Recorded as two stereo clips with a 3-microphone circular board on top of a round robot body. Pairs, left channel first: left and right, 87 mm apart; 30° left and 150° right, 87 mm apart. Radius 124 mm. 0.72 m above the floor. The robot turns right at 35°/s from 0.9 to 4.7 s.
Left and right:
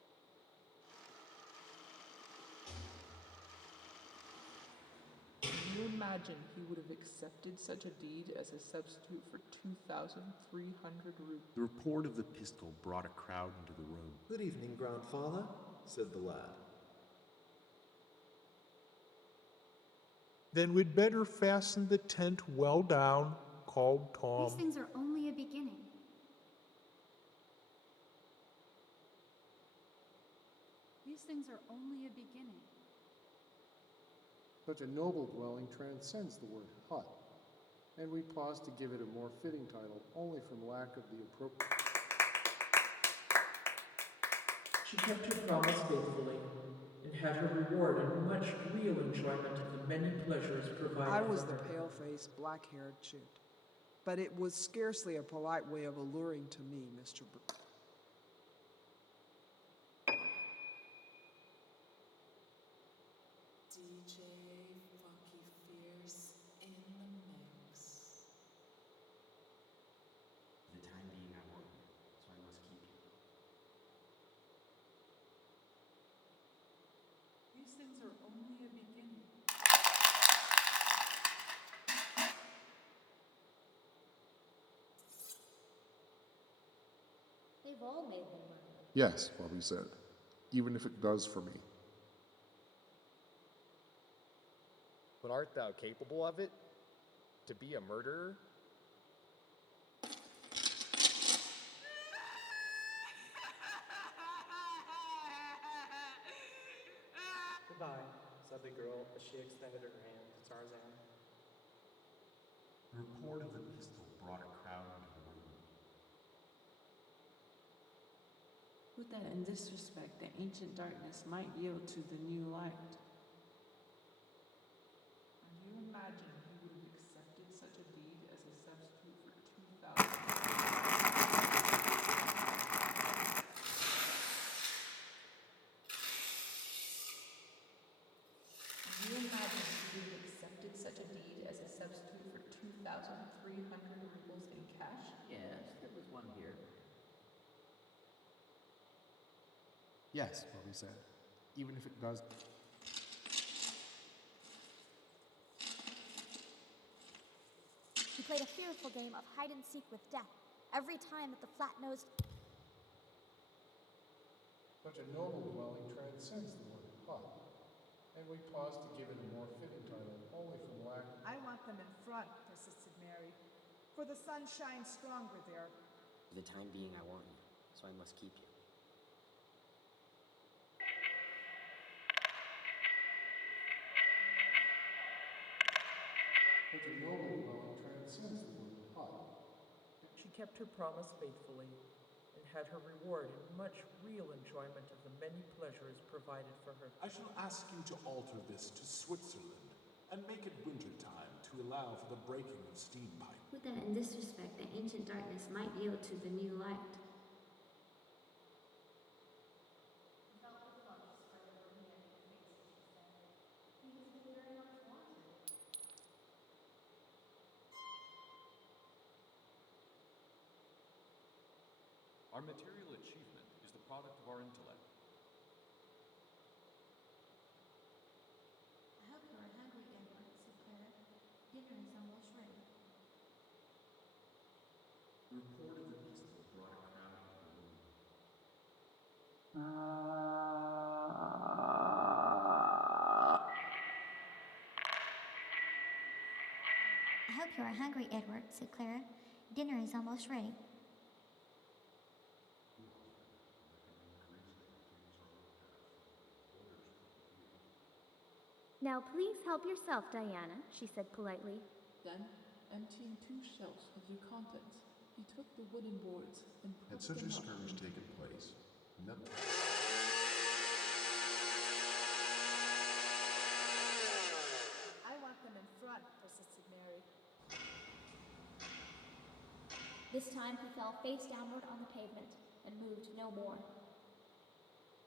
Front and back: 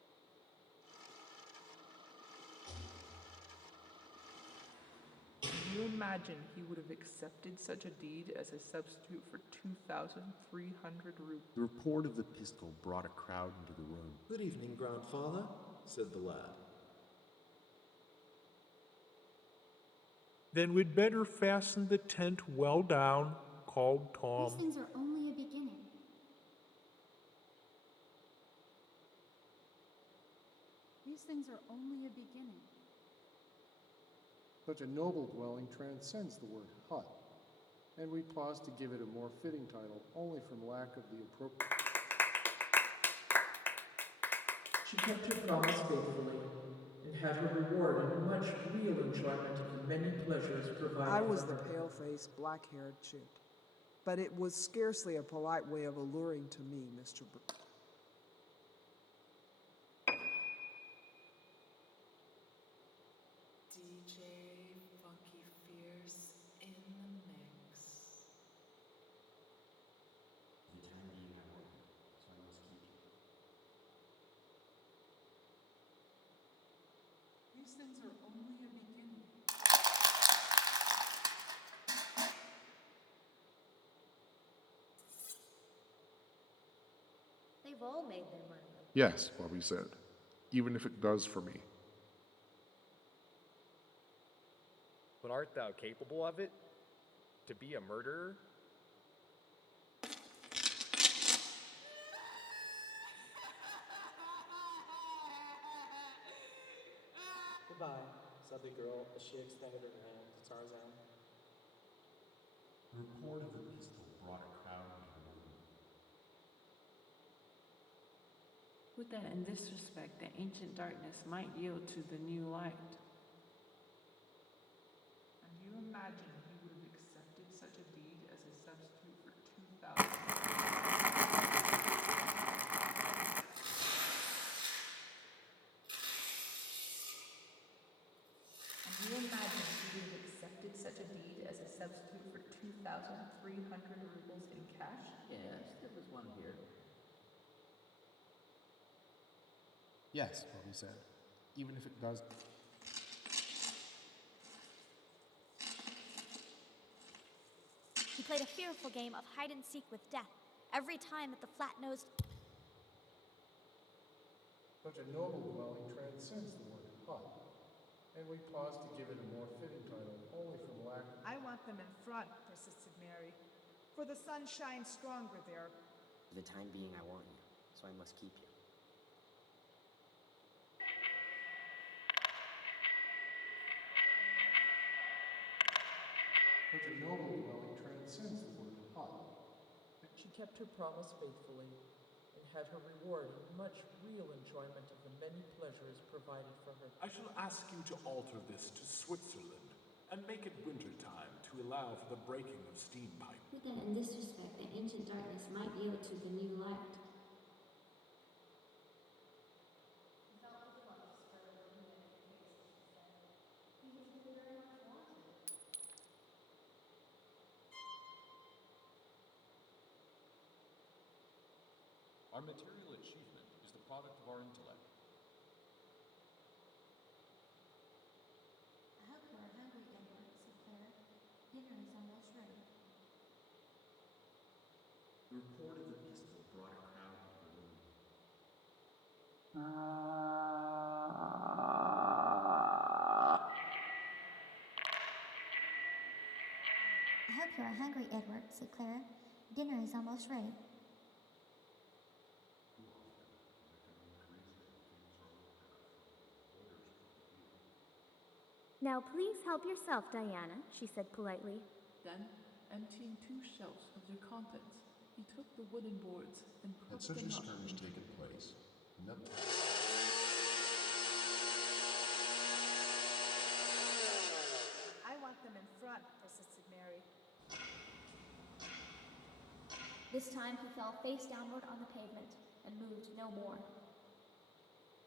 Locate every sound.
2.7 s a rattle: 170° left, 8 m; by 5.9 s 120° right, 8 m
5.5 s a woman speaking: 85° right, 1.2 m
11.6 s a man speaking: straight ahead, 0.8 m
14.3 s a man speaking: 40° left, 1.9 m
20.5 s a man speaking: 85° left, 0.5 m
24.4 s a woman speaking: 165° right, 1.9 m
31.1 s a woman speaking: 10° left, 0.7 m
34.7 s a man speaking: 120° right, 1.2 m
41.6 s a clap: 70° left, 0.8 m
44.9 s a woman speaking: 105° right, 9 m
51.0 s a woman speaking: 10° right, 0.5 m
57.5 s tapping: 130° right, 1.0 m
60.1 s a piano: 30° right, 1.4 m
63.7 s a woman speaking: 45° right, 3.5 m
70.7 s a man speaking: 140° right, 7 m
77.5 s a woman speaking: 20° right, 3 m
79.5 s crushing: 170° right, 1.4 m
85.0 s cutlery clinking: 35° right, 2.5 m
87.6 s a woman speaking: 65° right, 1.7 m
89.0 s a man speaking: 75° right, 0.6 m
95.2 s a man speaking: 95° left, 0.5 m
100.0 s a rattle: 70° right, 1.9 m
101.8 s crying: 170° right, 1.4 m
107.7 s a man speaking: 10° left, 2 m
112.9 s a man speaking: 140° right, 5.5 m
119.0 s a woman speaking: 40° right, 2.0 m
125.4 s a woman speaking: 45° right, 5 m
130.0 s crumpling: 155° left, 1.0 m
133.5 s tearing paper: 120° right, 8.5 m
138.8 s a woman speaking: 90° right, 4 m
145.2 s a man speaking: 20° right, 3 m
150.1 s a man speaking: 40° left, 1.3 m
152.3 s a rattle: 95° right, 3 m
158.2 s a woman speaking: 60° right, 0.6 m
162.2 s a thud: 50° left, 1.1 m
164.8 s a man speaking: 95° right, 5 m
171.2 s a woman speaking: 50° right, 1.3 m
176.3 s a man speaking: 110° right, 1.2 m
180.8 s a bicycle bell: straight ahead, 2 m
186.7 s a man speaking: 70° right, 7 m
190.2 s a woman speaking: 150° right, 1.4 m
197.0 s a man speaking: 40° right, 2 m
203.5 s a woman speaking: 155° right, 3.5 m
210.3 s a woman speaking: 110° right, 6.5 m
215.5 s a clink: 90° right, 0.6 m
217.7 s a violin: 50° right, 9 m
222.3 s a man speaking: 30° left, 1.9 m
229.0 s a woman speaking: 100° right, 5.5 m
235.3 s a man speaking: 65° right, 9.5 m
239.5 s frying: 115° right, 1.0 m
243.5 s a bicycle bell: 155° right, 5.5 m
247.3 s a woman speaking: 175° right, 1.3 m
252.8 s a man speaking: 85° right, 9.5 m
258.8 s a woman speaking: 25° right, 0.7 m
262.0 s a woman speaking: 85° right, 1.8 m
266.9 s a man speaking: 30° left, 1.8 m
269.2 s a blender: 5° left, 1.7 m
275.0 s a woman speaking: 95° right, 1.9 m
277.4 s ticking: 120° right, 9.5 m
280.1 s a woman speaking: 105° right, 1.6 m